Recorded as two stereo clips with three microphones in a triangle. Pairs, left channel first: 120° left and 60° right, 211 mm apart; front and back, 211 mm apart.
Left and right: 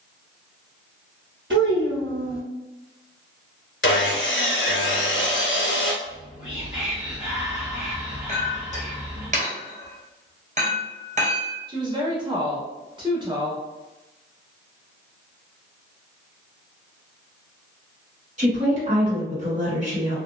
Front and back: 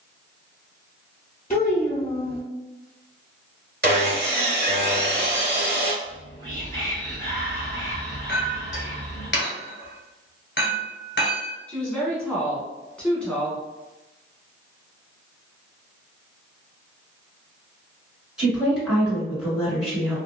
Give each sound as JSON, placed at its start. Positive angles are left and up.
{"t": 1.5, "sound": "a child speaking", "azimuth_deg": -55, "distance_m": 1.3}
{"t": 3.8, "sound": "sawing", "azimuth_deg": 140, "distance_m": 0.9}
{"t": 6.0, "sound": "whispering", "azimuth_deg": -145, "distance_m": 1.5}
{"t": 8.3, "sound": "a clink", "azimuth_deg": -15, "distance_m": 1.3}
{"t": 11.7, "sound": "a woman speaking", "azimuth_deg": -75, "distance_m": 1.1}
{"t": 18.4, "sound": "a woman speaking", "azimuth_deg": -95, "distance_m": 1.8}